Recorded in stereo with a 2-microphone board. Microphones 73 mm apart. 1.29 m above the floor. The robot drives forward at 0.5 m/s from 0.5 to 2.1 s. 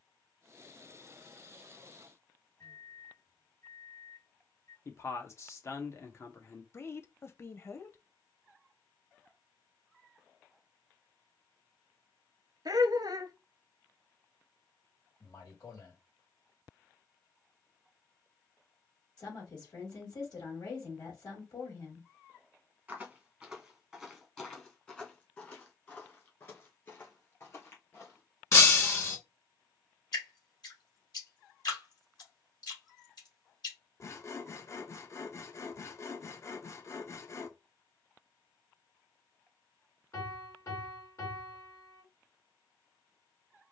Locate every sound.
2.6 s a microwave: 65° left (ahead or behind), 1.8 m
4.8 s a man speaking: 45° left (ahead or behind), 1.0 m
6.7 s a woman speaking: 40° left (ahead or behind), 0.5 m
12.7 s laughter: 65° right (ahead or behind), 0.5 m
15.2 s a man speaking: 70° left (ahead or behind), 2.0 m
19.2 s a woman speaking: 70° left (ahead or behind), 2.5 m
22.9 s footsteps: 20° right (ahead or behind), 1.3 m; by 28.4 s 40° left (ahead or behind), 2.5 m
28.5 s breaking glass: 50° left (ahead or behind), 1.5 m
30.1 s dripping: 70° left (ahead or behind), 2.5 m
34.0 s sawing: 45° left (ahead or behind), 0.6 m
40.1 s a piano: 55° left (ahead or behind), 3 m